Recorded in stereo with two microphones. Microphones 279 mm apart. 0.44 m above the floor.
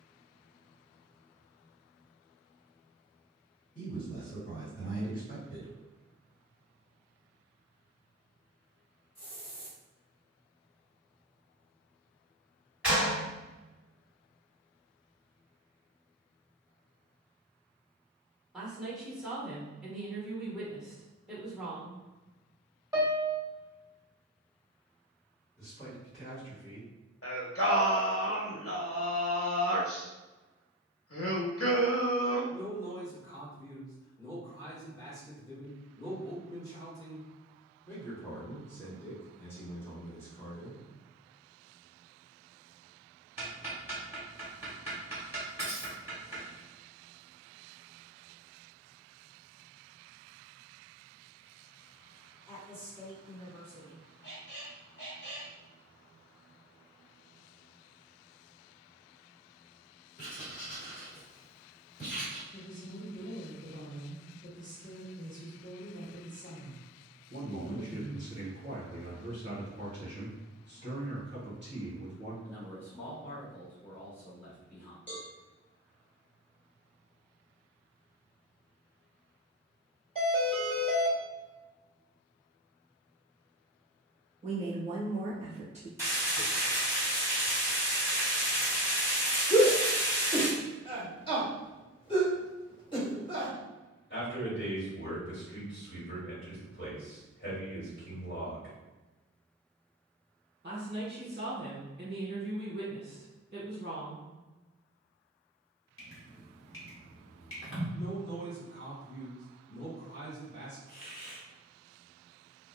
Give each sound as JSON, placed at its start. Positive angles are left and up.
{"t": 3.8, "sound": "a man speaking", "side_deg": 30, "distance_m": 1.6}
{"t": 9.2, "sound": "a hiss", "side_deg": 20, "distance_m": 1.0}
{"t": 12.8, "sound": "a clap", "side_deg": -5, "distance_m": 1.8}
{"t": 18.5, "sound": "a woman speaking", "side_deg": 0, "distance_m": 1.1}
{"t": 22.9, "sound": "a piano", "side_deg": -10, "distance_m": 0.7}
{"t": 25.6, "sound": "a man speaking", "side_deg": 5, "distance_m": 1.3}
{"t": 27.2, "sound": "singing", "side_deg": 55, "distance_m": 0.7}
{"t": 32.5, "sound": "a man speaking", "side_deg": 10, "distance_m": 1.0}
{"t": 37.8, "sound": "a man speaking", "side_deg": 10, "distance_m": 1.0}
{"t": 43.4, "sound": "ticking", "side_deg": -5, "distance_m": 1.0}
{"t": 45.6, "sound": "cutlery clinking", "side_deg": 35, "distance_m": 1.1}
{"t": 52.5, "sound": "a woman speaking", "side_deg": 10, "distance_m": 1.4}
{"t": 54.2, "sound": "a squeak", "side_deg": 40, "distance_m": 1.2}
{"t": 60.2, "sound": "writing", "side_deg": 25, "distance_m": 1.8}
{"t": 62.5, "sound": "a woman speaking", "side_deg": 25, "distance_m": 1.0}
{"t": 67.3, "sound": "a man speaking", "side_deg": -40, "distance_m": 1.1}
{"t": 72.4, "sound": "a man speaking", "side_deg": 5, "distance_m": 1.3}
{"t": 75.1, "sound": "a cowbell", "side_deg": 40, "distance_m": 1.0}
{"t": 80.2, "sound": "a doorbell", "side_deg": 20, "distance_m": 1.6}
{"t": 84.4, "sound": "a woman speaking", "side_deg": -25, "distance_m": 0.9}
{"t": 86.0, "sound": "frying", "side_deg": -10, "distance_m": 1.8}
{"t": 89.5, "sound": "a shout", "side_deg": 20, "distance_m": 1.1}
{"t": 94.1, "sound": "a man speaking", "side_deg": 40, "distance_m": 1.5}
{"t": 100.6, "sound": "a woman speaking", "side_deg": -35, "distance_m": 1.1}
{"t": 106.0, "sound": "dripping", "side_deg": 50, "distance_m": 1.1}
{"t": 107.9, "sound": "a man speaking", "side_deg": 25, "distance_m": 1.6}
{"t": 110.9, "sound": "a hiss", "side_deg": 35, "distance_m": 0.6}